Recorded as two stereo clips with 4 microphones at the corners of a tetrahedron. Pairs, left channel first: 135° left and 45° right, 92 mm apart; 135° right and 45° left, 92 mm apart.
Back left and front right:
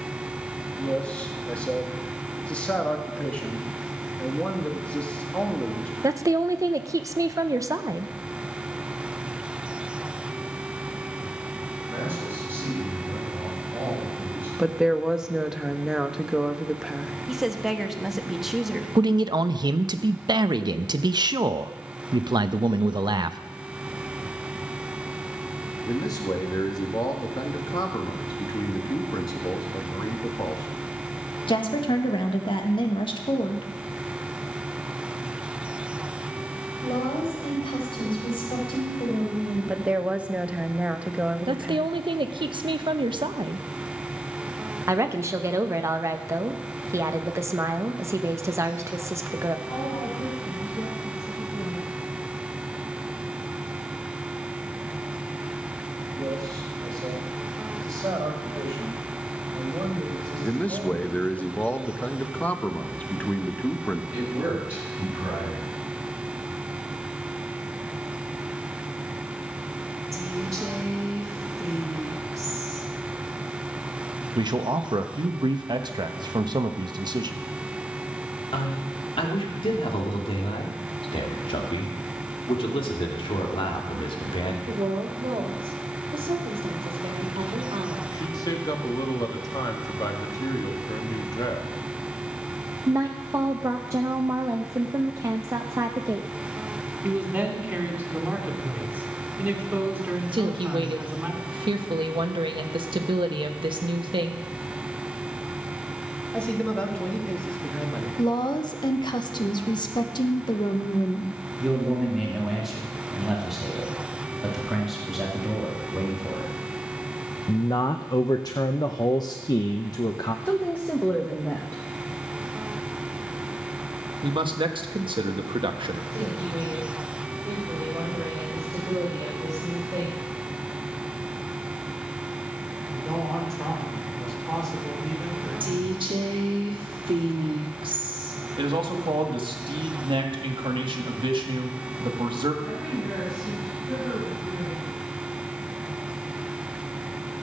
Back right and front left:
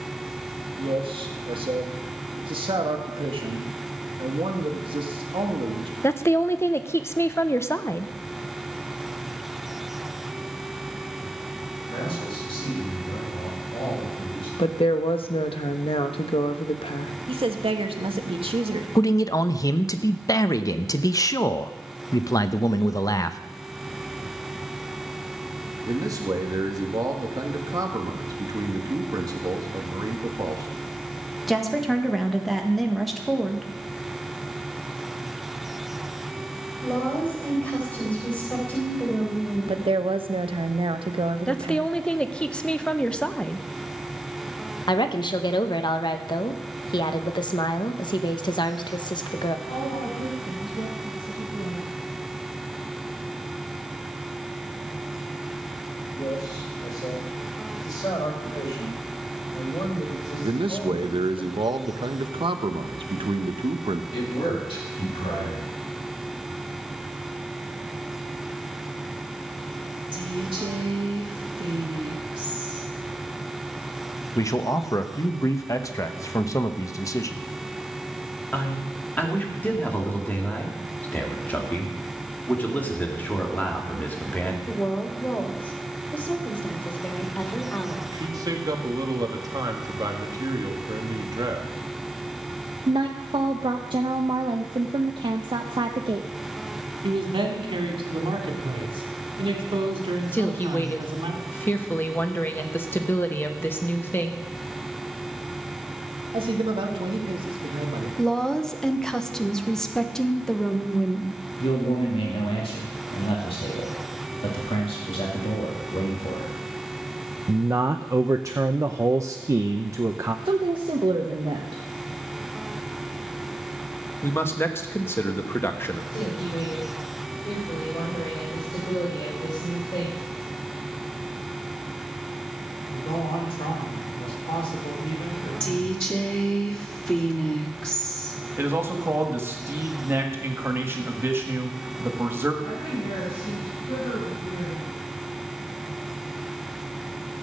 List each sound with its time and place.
0.8 s a man speaking: 60° left, 1.9 m
6.0 s a woman speaking: 85° right, 0.7 m
11.9 s a man speaking: 110° right, 5.5 m
14.6 s a woman speaking: 130° right, 1.0 m
17.3 s a woman speaking: 40° left, 1.3 m
18.9 s a man speaking: 85° right, 0.6 m
25.8 s a man speaking: 90° left, 1.8 m
31.5 s a woman speaking: 135° left, 1.5 m
36.8 s a woman speaking: 150° left, 4.5 m
39.7 s a woman speaking: 30° left, 1.0 m
41.5 s a woman speaking: 55° right, 0.8 m
44.9 s a woman speaking: 105° right, 0.9 m
49.7 s a woman speaking: 160° right, 7.5 m
56.1 s a man speaking: 95° right, 4.5 m
60.4 s a man speaking: 60° left, 0.9 m
64.1 s a man speaking: 115° right, 8.5 m
70.1 s a woman speaking: 45° left, 2 m
74.3 s a man speaking: 80° right, 0.9 m
78.5 s a man speaking: 155° left, 2.5 m
84.7 s a woman speaking: 65° right, 2 m
88.1 s a man speaking: 90° left, 1.8 m
92.9 s a woman speaking: 15° left, 0.7 m
97.0 s a man speaking: 25° left, 2.5 m
100.3 s a woman speaking: 70° right, 1.3 m
106.3 s a man speaking: 60° left, 1.9 m
108.2 s a woman speaking: 140° left, 1.0 m
111.6 s a man speaking: 130° right, 2.5 m
117.5 s a man speaking: 100° left, 0.6 m
120.5 s a woman speaking: 65° left, 1.1 m
124.2 s a man speaking: 70° right, 1.2 m
126.1 s a woman speaking: 95° right, 5.5 m
132.9 s a man speaking: 140° right, 4 m
135.6 s a woman speaking: 70° right, 2.0 m
138.6 s a man speaking: 20° right, 1.8 m
142.6 s a woman speaking: 145° right, 7.5 m